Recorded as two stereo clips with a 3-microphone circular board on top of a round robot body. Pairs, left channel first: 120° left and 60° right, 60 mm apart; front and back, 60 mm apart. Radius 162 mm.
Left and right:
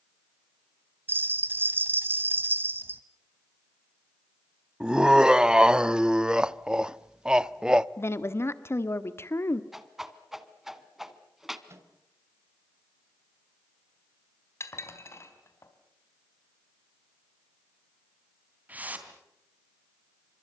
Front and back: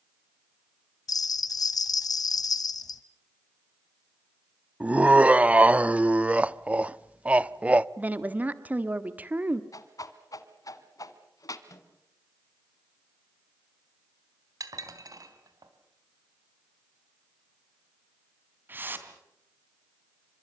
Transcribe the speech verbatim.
Then it was not till your return.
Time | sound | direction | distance
1.1 | a bell | 5° right | 0.7 m
4.8 | laughter | 125° right | 1.1 m
8.0 | a woman speaking | 130° left | 1.6 m
9.7 | a whoosh | 25° left | 1.6 m
11.7 | a microwave | 20° right | 3.5 m
14.6 | dishes clattering | 165° left | 3.5 m
18.7 | a whoosh | 125° right | 3 m